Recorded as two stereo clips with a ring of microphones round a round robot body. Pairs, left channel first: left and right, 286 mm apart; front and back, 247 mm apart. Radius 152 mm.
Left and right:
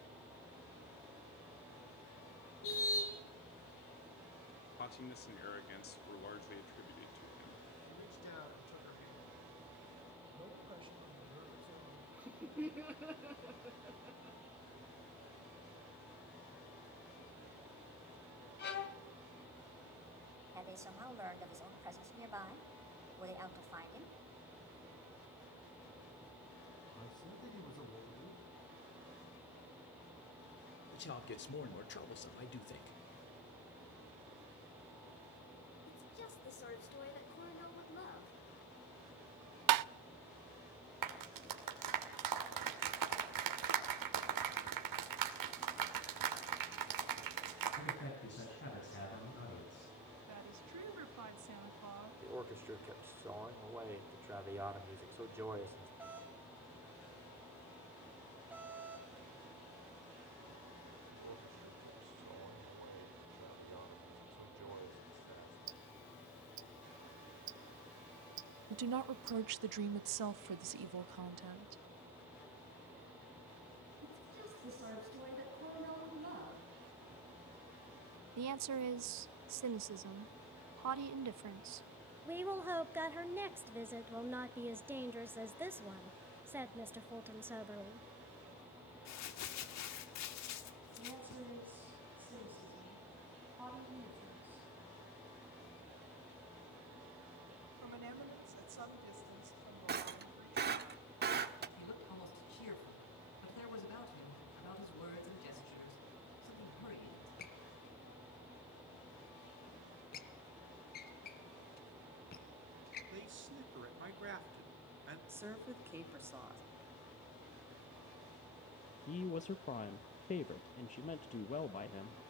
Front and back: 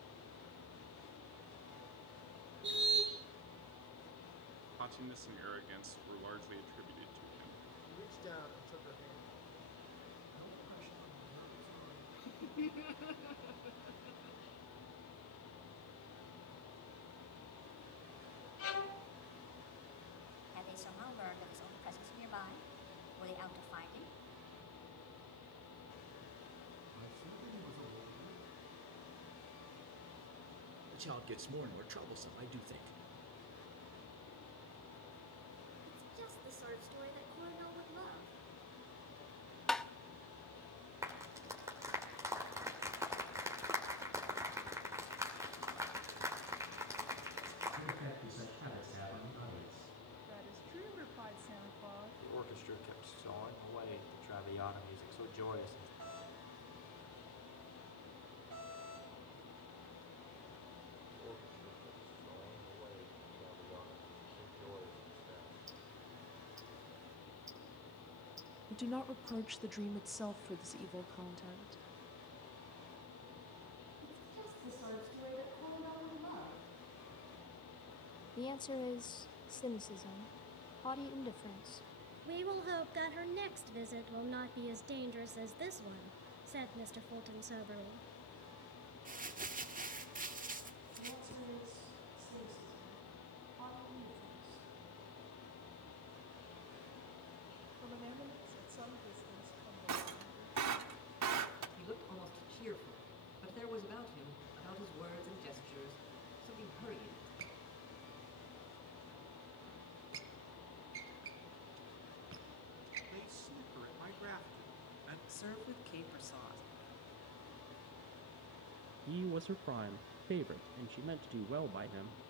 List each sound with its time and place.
2.6 s a car horn: 135° left, 6.5 m
4.8 s a man speaking: 145° left, 1.6 m
7.9 s a man speaking: 75° left, 4 m
10.3 s a man speaking: 165° right, 4.5 m
12.1 s laughter: 5° right, 1.8 m
18.6 s a violin: 35° left, 2.5 m
20.5 s a woman speaking: 10° right, 2.5 m
26.9 s a man speaking: 165° left, 6.5 m
30.9 s a man speaking: 145° left, 2 m
35.9 s a woman speaking: 145° left, 2.5 m
39.7 s tapping: 90° right, 0.5 m
41.0 s a clap: 100° right, 2.5 m
47.8 s a man speaking: 145° left, 7.5 m
50.3 s a woman speaking: 100° right, 1.8 m
52.2 s a man speaking: 10° right, 2.5 m
56.0 s a doorbell: 175° right, 8 m
61.1 s a man speaking: 95° right, 3.5 m
65.7 s ticking: 100° right, 1.9 m
68.7 s a woman speaking: 90° right, 1.0 m
74.0 s a woman speaking: 150° right, 6.5 m
78.4 s a woman speaking: 70° right, 0.7 m
82.2 s a woman speaking: 170° right, 1.1 m
89.0 s crumpling: 120° left, 1.6 m
91.0 s a woman speaking: 175° right, 6.5 m
97.8 s a woman speaking: 105° right, 4.5 m
99.9 s breaking glass: 150° right, 1.2 m
101.8 s a man speaking: 85° left, 9.5 m
107.4 s a squeak: 150° left, 1.6 m
113.1 s a man speaking: 140° right, 2.0 m
115.3 s a woman speaking: 10° right, 2 m
119.1 s a woman speaking: 150° left, 0.7 m